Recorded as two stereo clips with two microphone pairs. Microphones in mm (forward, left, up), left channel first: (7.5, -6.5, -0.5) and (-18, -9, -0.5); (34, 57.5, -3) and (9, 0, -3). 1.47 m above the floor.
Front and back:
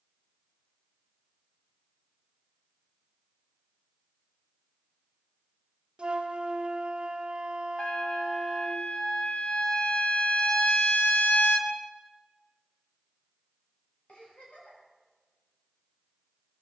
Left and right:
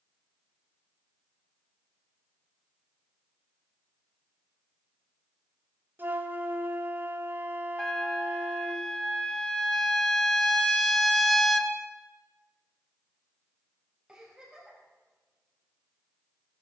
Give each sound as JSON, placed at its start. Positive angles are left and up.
{"t": 6.0, "sound": "a flute", "azimuth_deg": -155, "distance_m": 1.4}
{"t": 7.8, "sound": "a trumpet", "azimuth_deg": -5, "distance_m": 1.2}
{"t": 14.1, "sound": "a giggle", "azimuth_deg": -35, "distance_m": 5.5}